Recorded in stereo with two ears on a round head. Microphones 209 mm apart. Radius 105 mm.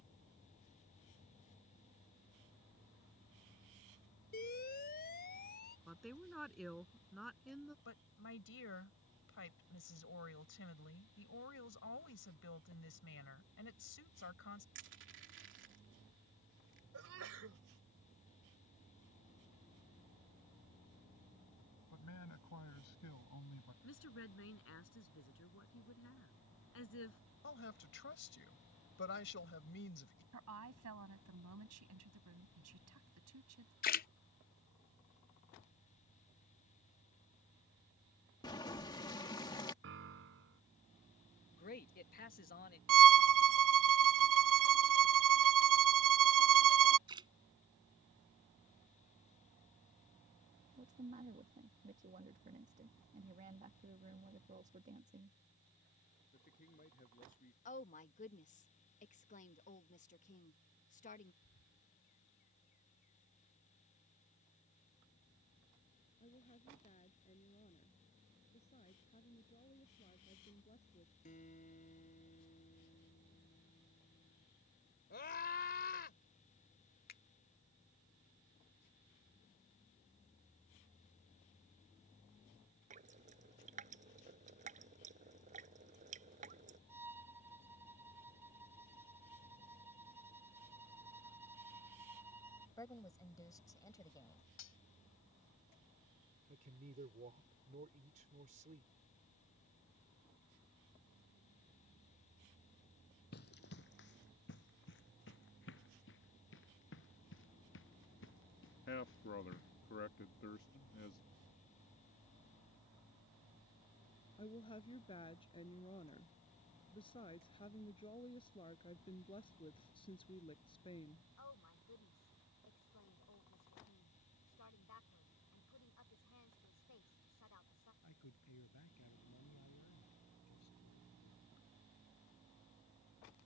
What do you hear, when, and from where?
4.3 s an alarm: 40° left (ahead or behind)
5.9 s a woman speaking: centre (ahead or behind)
7.8 s a woman speaking: 60° left (ahead or behind)
14.8 s crushing: 55° right (ahead or behind)
16.9 s a sneeze: 65° right (ahead or behind)
21.9 s a man speaking: 85° left
23.8 s a woman speaking: 60° left (ahead or behind)
27.4 s a woman speaking: 50° left (ahead or behind)
30.3 s a woman speaking: 75° right (ahead or behind)
33.8 s a splash: 40° left (ahead or behind)
38.4 s boiling: 20° left (ahead or behind)
39.8 s a piano: 55° right (ahead or behind)
41.5 s a man speaking: 40° left (ahead or behind)
42.9 s a violin: 60° right (ahead or behind)
47.1 s a splash: 20° right (ahead or behind)
50.8 s a woman speaking: 30° right (ahead or behind)
56.3 s a man speaking: 35° left (ahead or behind)
57.6 s a woman speaking: 30° left (ahead or behind)
61.4 s a bird: 85° left
66.2 s a woman speaking: 30° left (ahead or behind)
71.2 s a guitar: 35° left (ahead or behind)
75.1 s a scream: 45° left (ahead or behind)
77.1 s a finger snap: 40° left (ahead or behind)
82.9 s dripping: 30° right (ahead or behind)
86.9 s a violin: 10° right (ahead or behind)
92.8 s a woman speaking: 15° left (ahead or behind)
94.6 s cutlery clinking: 75° left (ahead or behind)
96.5 s a man speaking: 35° right (ahead or behind)
103.3 s running footsteps: 45° left (ahead or behind); by 109.7 s 55° left (ahead or behind)
108.9 s a man speaking: 45° left (ahead or behind)
114.4 s a woman speaking: 25° left (ahead or behind)
121.4 s a woman speaking: 80° left
128.0 s a man speaking: 85° left